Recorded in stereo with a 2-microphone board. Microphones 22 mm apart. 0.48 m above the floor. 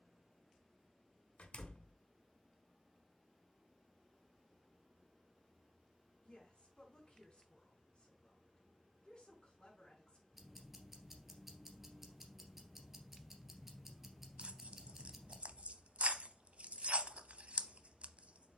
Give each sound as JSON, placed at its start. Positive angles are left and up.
{"t": 1.4, "sound": "a door slam", "side_deg": 65, "distance_m": 1.0}
{"t": 6.2, "sound": "a woman speaking", "side_deg": 35, "distance_m": 4.0}
{"t": 10.3, "sound": "ticking", "side_deg": -10, "distance_m": 2.0}
{"t": 14.4, "sound": "tearing paper", "side_deg": -65, "distance_m": 0.7}